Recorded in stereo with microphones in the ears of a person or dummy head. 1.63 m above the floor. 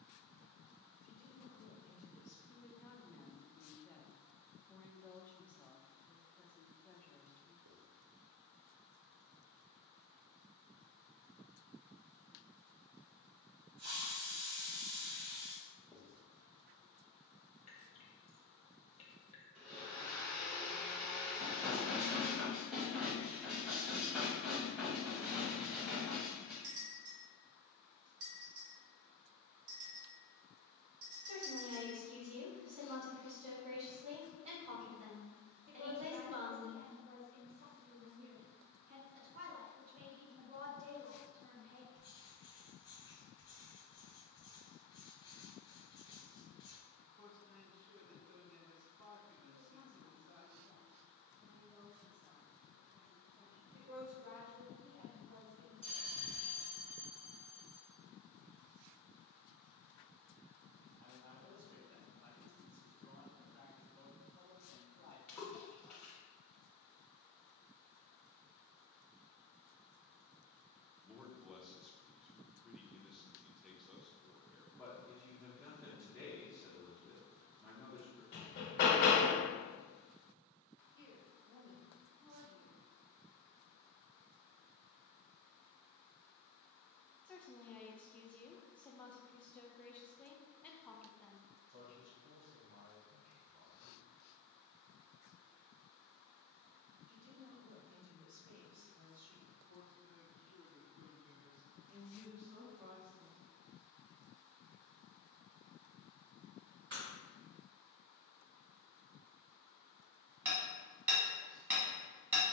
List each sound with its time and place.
1.0 s a woman speaking: 45° left (ahead or behind), 0.6 m
2.5 s a woman speaking: 10° left (ahead or behind), 0.7 m
7.7 s writing: 80° right, 0.6 m
13.8 s a hiss: 55° right (ahead or behind), 1.7 m
15.9 s writing: 5° right (ahead or behind), 0.9 m
17.7 s dripping: 40° left (ahead or behind), 1.1 m
19.6 s a blender: 45° right (ahead or behind), 2.0 m
21.4 s dishes clattering: 10° right (ahead or behind), 1.5 m
26.6 s a bell: 60° right (ahead or behind), 0.7 m
31.2 s a woman speaking: 40° right (ahead or behind), 1.9 m
35.7 s a woman speaking: 45° right (ahead or behind), 1.3 m
42.0 s writing: 25° left (ahead or behind), 1.2 m
47.0 s a man speaking: 60° right (ahead or behind), 1.7 m
49.4 s a woman speaking: 10° right (ahead or behind), 0.8 m
53.7 s a woman speaking: 50° right (ahead or behind), 0.8 m
55.8 s a bell: 30° right (ahead or behind), 0.6 m
61.0 s a man speaking: 80° right, 1.5 m
65.3 s a splash: 10° left (ahead or behind), 0.9 m
71.0 s a man speaking: centre (ahead or behind), 0.6 m
74.8 s a man speaking: 5° right (ahead or behind), 0.8 m
78.3 s hammering: 55° left (ahead or behind), 1.1 m
80.9 s a woman speaking: 25° right (ahead or behind), 1.5 m
87.2 s a woman speaking: 10° left (ahead or behind), 0.7 m
91.7 s a man speaking: 45° right (ahead or behind), 0.7 m
97.1 s a woman speaking: 45° right (ahead or behind), 0.8 m
99.5 s a man speaking: 35° right (ahead or behind), 0.6 m
101.9 s a woman speaking: 40° right (ahead or behind), 1.0 m
106.9 s breaking glass: 55° right (ahead or behind), 1.7 m
110.5 s hammering: 15° right (ahead or behind), 1.6 m